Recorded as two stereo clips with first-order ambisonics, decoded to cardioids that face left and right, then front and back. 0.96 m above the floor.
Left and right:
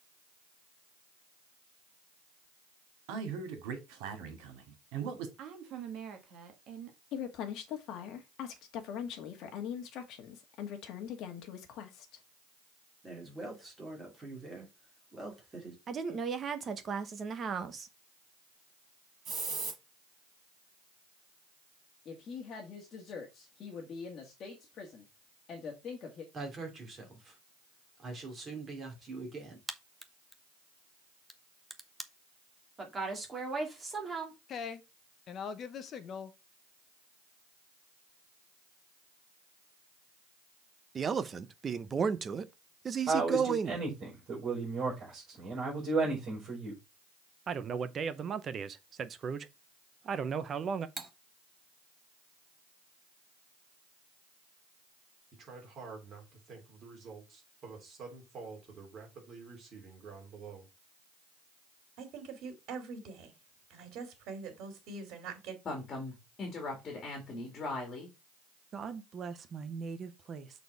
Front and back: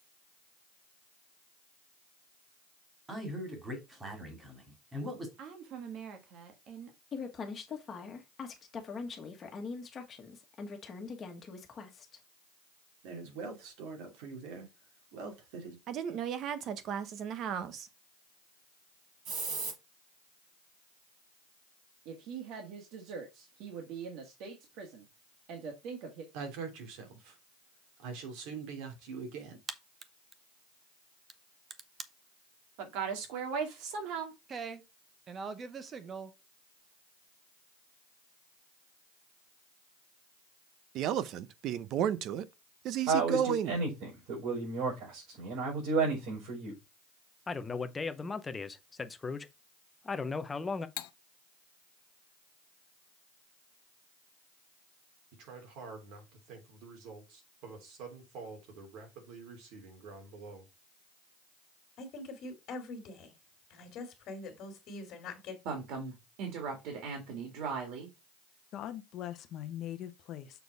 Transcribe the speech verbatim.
I heard a great clattering coming, and what was... I'm from America, and... He replenished the fire, asked deferentially for any instructions, and returned again to his quest. There is wealth stored up for you there. Wealth that is... I didn't know you had such glasses in the house. If he had his deserts, he would be in the state's prison. And to think of him... Divert yourself. I shall soon be at you again. But got a square wife somehow. Okay, and I'll give the signal. The elephant, being born to it, is easygoing. I always do anything that William York asks me, and I will do anything for you. I don't know what day of the month it is, said Scrooge. I don't know how long I... He tried hard not to think of the results of a sudden fall to the rapidly receding ground below. I think of you every day, and I just pray that those thieves are not get... Bunkum, interrupted Anthony dryly. God bless my native place.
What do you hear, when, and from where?
3.1 s a man speaking: 105° right, 2.5 m
5.4 s a woman speaking: 135° right, 1.5 m
7.1 s a woman speaking: 65° left, 1.5 m
13.0 s a man speaking: 165° right, 2.5 m
15.9 s a woman speaking: 150° right, 0.9 m
19.2 s a hiss: 140° right, 5 m
22.1 s a woman speaking: 150° left, 1.6 m
26.3 s a man speaking: 160° right, 2.5 m
29.7 s a crack: 170° right, 0.6 m
32.8 s a woman speaking: 165° right, 2 m
34.5 s a woman speaking: 125° left, 0.9 m
41.0 s a man speaking: 155° right, 0.5 m
43.1 s a man speaking: 145° right, 4.5 m
47.5 s a man speaking: 60° right, 0.6 m
51.0 s cutlery clinking: 10° right, 0.6 m
55.3 s a man speaking: 150° right, 3.5 m
62.0 s a woman speaking: 50° right, 2.5 m
65.7 s a woman speaking: 155° left, 2 m
68.7 s a woman speaking: 35° right, 0.9 m